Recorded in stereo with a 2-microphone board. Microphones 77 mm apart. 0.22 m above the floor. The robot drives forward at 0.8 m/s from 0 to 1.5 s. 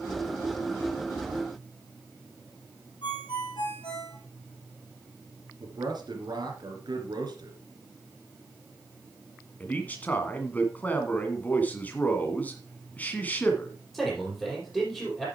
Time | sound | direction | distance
3.0 | a ringtone | 75° left (ahead or behind) | 5 m
5.6 | a man speaking | 65° right (ahead or behind) | 3 m
9.6 | a man speaking | 20° left (ahead or behind) | 1.8 m
13.9 | a man speaking | 5° left (ahead or behind) | 6 m